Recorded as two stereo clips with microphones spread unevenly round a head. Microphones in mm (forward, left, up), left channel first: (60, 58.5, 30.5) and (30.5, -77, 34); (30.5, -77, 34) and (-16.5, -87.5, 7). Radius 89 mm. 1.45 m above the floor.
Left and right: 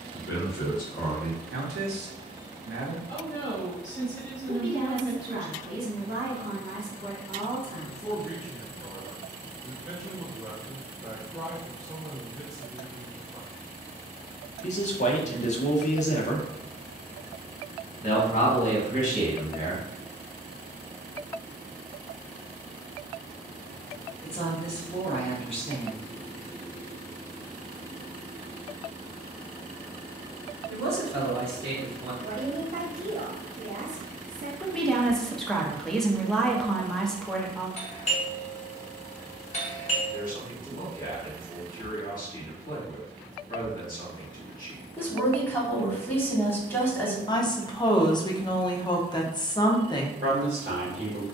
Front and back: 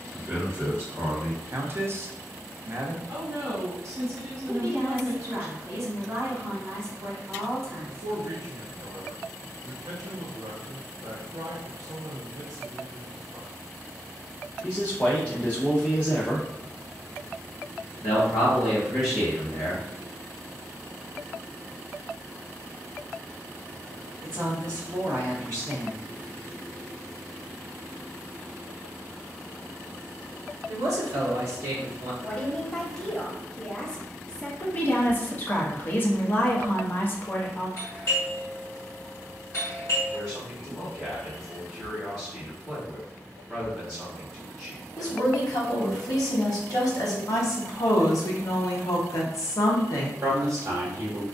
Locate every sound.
0.1 s a man speaking: 90° left, 0.8 m; by 1.4 s 140° left, 1.1 m
1.5 s a man speaking: 125° right, 0.6 m
3.1 s a woman speaking: 125° left, 1.4 m
4.5 s a woman speaking: 145° right, 1.3 m
7.8 s a man speaking: 170° left, 0.8 m
14.6 s a man speaking: 100° left, 0.5 m
18.0 s a man speaking: 50° left, 1.3 m
24.2 s a woman speaking: 140° left, 0.6 m
30.7 s a man speaking: 165° right, 0.8 m
32.2 s a woman speaking: 75° right, 0.9 m
34.6 s a woman speaking: 10° right, 0.5 m
37.8 s a doorbell: 75° left, 0.7 m
40.1 s a man speaking: 105° left, 1.2 m
45.0 s a woman speaking: 5° left, 1.0 m
47.3 s a woman speaking: 15° left, 0.6 m
50.2 s a man speaking: 145° right, 1.0 m